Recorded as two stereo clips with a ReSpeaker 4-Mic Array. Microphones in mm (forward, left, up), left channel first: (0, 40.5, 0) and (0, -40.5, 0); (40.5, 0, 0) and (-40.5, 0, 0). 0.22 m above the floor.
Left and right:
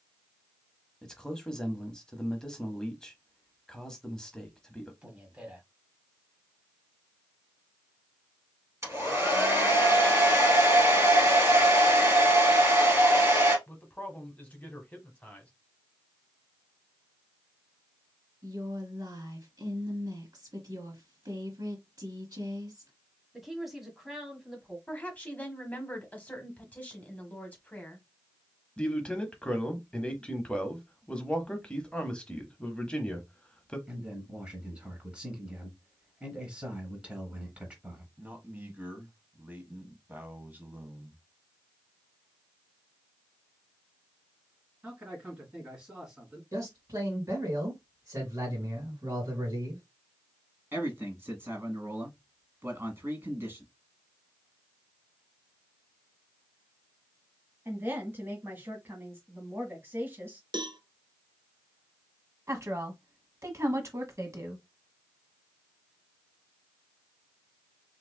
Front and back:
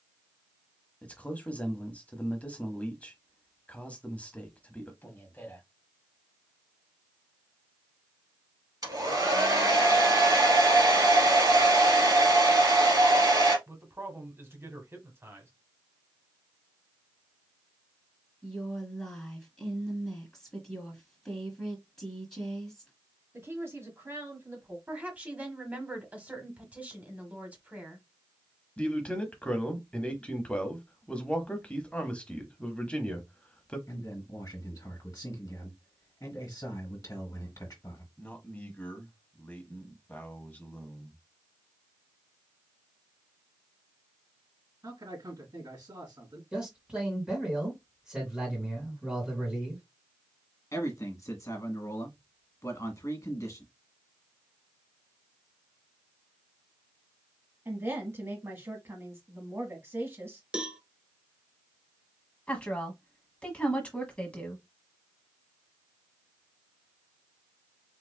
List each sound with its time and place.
1.0 s a man speaking: 25° left, 1.0 m
5.0 s a man speaking: 35° right, 1.5 m
8.8 s a hair dryer: 140° right, 2.5 m
13.7 s a man speaking: 145° left, 1.3 m
18.4 s a woman speaking: 80° right, 1.8 m
23.3 s a woman speaking: 175° right, 1.6 m
24.9 s a woman speaking: 135° left, 1.2 m
28.8 s a man speaking: 40° left, 1.0 m
33.9 s a man speaking: 25° right, 1.5 m
38.2 s a man speaking: 50° right, 1.2 m
44.8 s a man speaking: 165° right, 2 m
46.5 s a man speaking: 105° right, 2 m
50.7 s a man speaking: 35° right, 1.6 m
57.6 s a woman speaking: 140° right, 1.7 m
60.5 s a cowbell: 105° right, 0.6 m
62.5 s a woman speaking: 70° right, 1.2 m